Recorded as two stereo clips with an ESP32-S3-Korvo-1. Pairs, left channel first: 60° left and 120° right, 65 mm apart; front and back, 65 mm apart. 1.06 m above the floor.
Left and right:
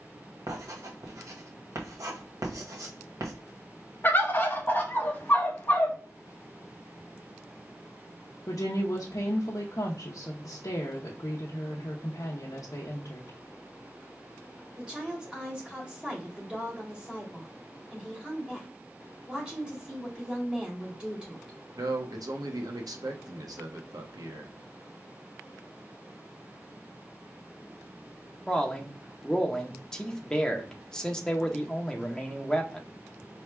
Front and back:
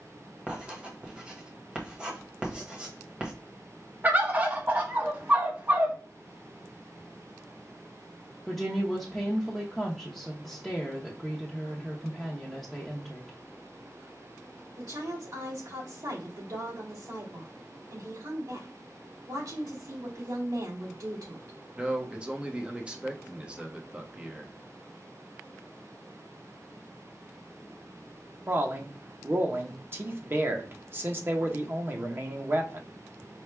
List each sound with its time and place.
0.5 s writing: 105° right, 1.3 m
4.0 s a bird: 120° left, 0.9 m
8.5 s a woman speaking: 90° left, 0.8 m
14.8 s a woman speaking: 165° left, 3 m
21.8 s a man speaking: 105° right, 1.0 m
28.5 s a man speaking: 140° left, 0.9 m